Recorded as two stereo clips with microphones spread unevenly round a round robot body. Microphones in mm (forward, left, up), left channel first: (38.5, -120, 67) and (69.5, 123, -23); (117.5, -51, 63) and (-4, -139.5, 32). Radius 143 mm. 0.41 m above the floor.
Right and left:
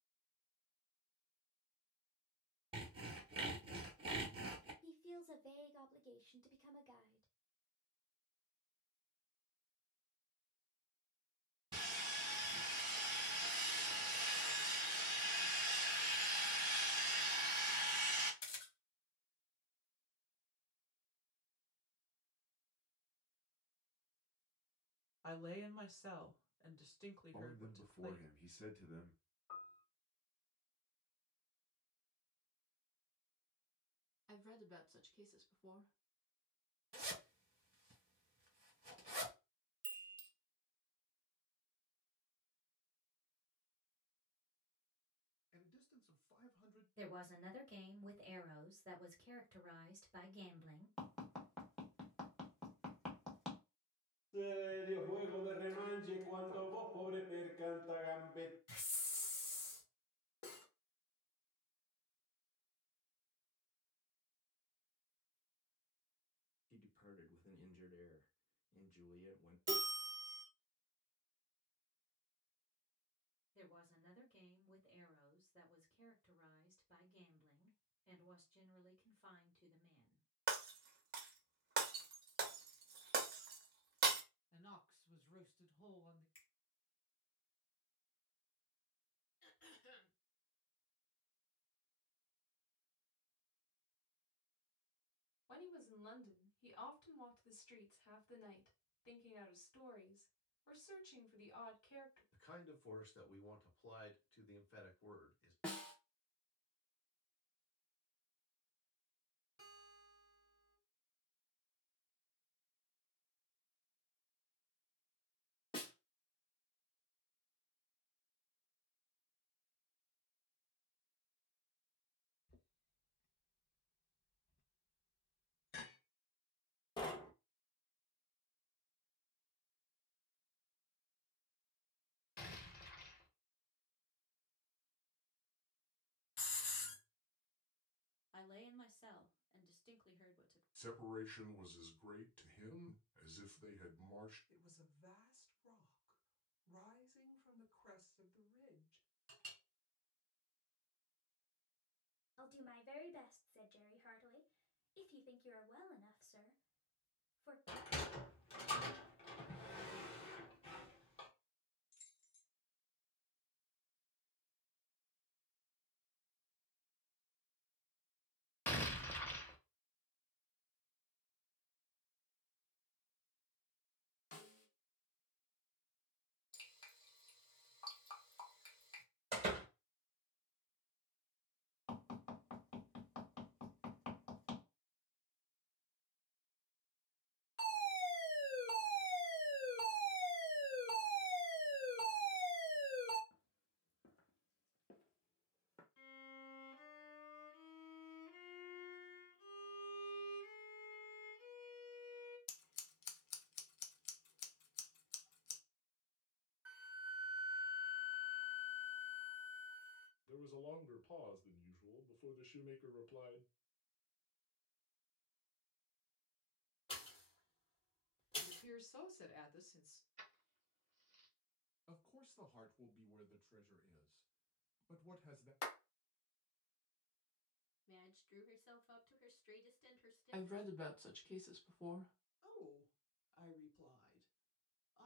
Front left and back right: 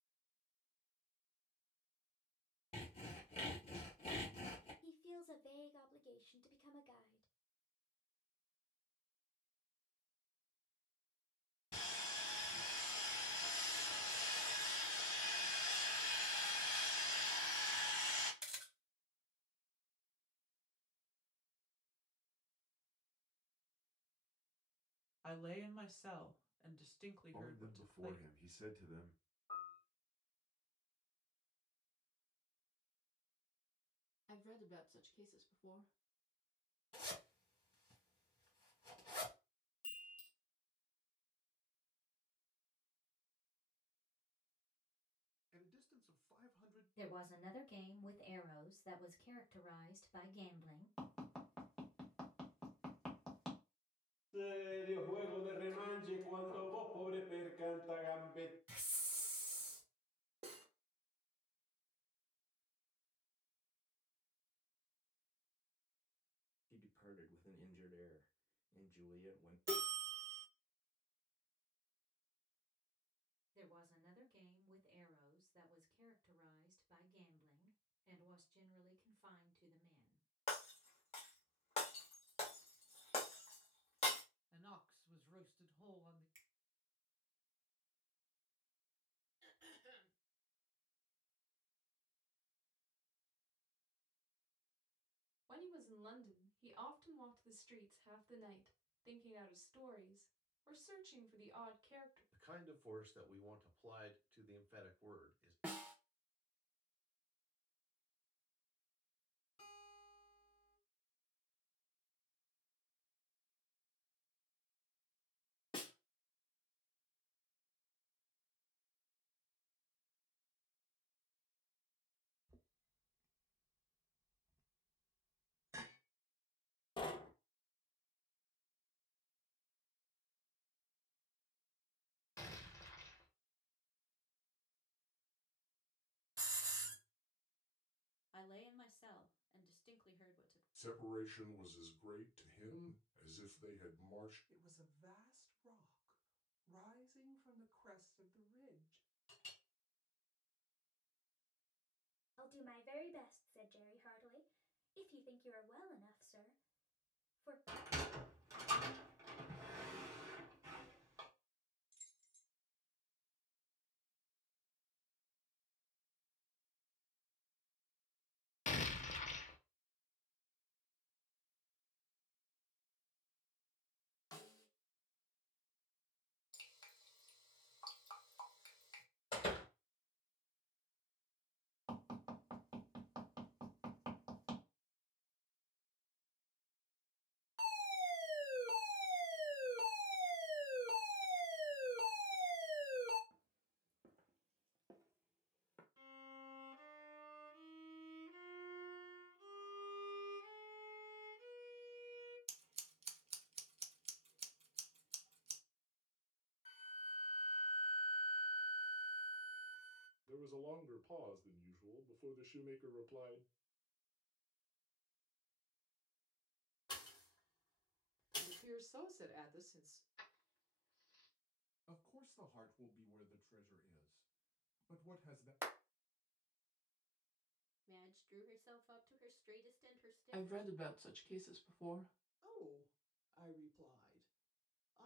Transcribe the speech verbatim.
He feels a vague obligation to become a guide. I lay in my cell and distinctly heard them what took before him. He said to them, I've read about such cases before. At a distance of five hundred... There was another game with arrows that was characterized by gambling. Serio juego de remanche cuando vos pobre percanta gambet. He departed with an injured air, and Juliet went... There was another game with arrows that was characterized by gambling and was generally confined to the men. An ox was roasted whole on the... When he was in London, he often walked the streets half the night, thinking out his stories, or searching for the odd character. The kind of force that we want applied to the emphatic word is... I lay in my cell and distinctly heard what took place. Separation was as great to him as if they had marched. It was a vast rock rising from the crest of the ridge. I'll do my very best, said Jerry heartily, if you think you are well enough, sir. For... There was a longer pause than usual before the shoemaker replied, It appears so, said Athos, since... Of course the heart will be where the treasure is. But what has that... Madge drew herself up to her straightest and her stiffest. I've read about such cases before. Oh, I replied.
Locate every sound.
2.7 s sawing: 80° left, 0.9 m
4.8 s a woman speaking: 5° left, 1.2 m
11.7 s sawing: 85° left, 1.6 m
18.4 s a camera shutter: 75° right, 1.3 m
25.2 s a woman speaking: 150° left, 1.1 m
27.3 s a man speaking: 175° right, 1.7 m
29.5 s a piano: 10° right, 1.4 m
34.3 s a woman speaking: straight ahead, 1.7 m
36.9 s a zipper: 90° left, 1.4 m
39.8 s a chime: 70° left, 0.6 m
45.5 s a man speaking: 70° right, 1.4 m
47.0 s a woman speaking: 70° left, 1.2 m
51.0 s tapping: 140° left, 0.8 m
54.3 s laughter: 160° left, 0.9 m
58.7 s a hiss: 90° right, 1.7 m
60.4 s cutlery clinking: 125° right, 0.8 m
66.7 s a man speaking: 40° right, 1.2 m
69.7 s a bell: 150° left, 0.6 m
73.5 s a woman speaking: 175° right, 1.1 m
80.5 s breaking glass: 90° left, 0.5 m
84.5 s a man speaking: 160° right, 0.9 m
86.3 s a finger snap: 175° right, 1.5 m
89.4 s throat clearing: 165° right, 1.7 m
95.5 s a woman speaking: 110° right, 1.5 m
102.3 s a man speaking: 115° right, 1.3 m
105.6 s a snare drum: 155° left, 0.6 m
109.6 s a guitar: 75° left, 1.5 m
115.7 s a snare drum: 10° right, 1.0 m
122.5 s knocking: 155° right, 0.5 m
127.0 s knocking: straight ahead, 0.5 m
132.4 s an explosion: 40° right, 0.9 m
136.4 s a hiss: 85° right, 1.0 m
138.3 s a woman speaking: 10° right, 0.9 m
140.8 s a man speaking: 15° left, 1.5 m
144.5 s a woman speaking: 155° right, 1.5 m
149.3 s a clink: 85° left, 1.3 m
152.4 s a woman speaking: 45° right, 1.2 m
157.7 s a sliding door: straight behind, 0.9 m
161.9 s keys jangling: 110° right, 1.1 m
168.7 s an explosion: 5° right, 0.6 m
174.3 s a snare drum: 30° right, 0.8 m
176.5 s dripping: 5° right, 1.0 m
179.3 s a door slam: 90° left, 1.2 m
181.9 s tapping: 115° right, 1.3 m
187.6 s a fire alarm: 150° right, 1.9 m
193.3 s footsteps: 135° right, 1.0 m; by 195.9 s 30° right, 0.8 m
196.0 s a violin: 90° right, 1.3 m
202.5 s scissors: 115° right, 0.5 m
206.7 s a flute: 5° right, 0.7 m
210.3 s a man speaking: 100° right, 1.0 m
216.9 s a pop: 15° right, 1.3 m
218.4 s a woman speaking: 100° right, 1.0 m
220.2 s keys jangling: 95° left, 1.0 m
221.9 s a man speaking: 120° left, 0.7 m
225.6 s a clap: 85° right, 1.1 m
227.9 s a woman speaking: 120° right, 1.1 m
230.3 s a woman speaking: 135° left, 0.8 m
232.4 s a woman speaking: 120° right, 1.2 m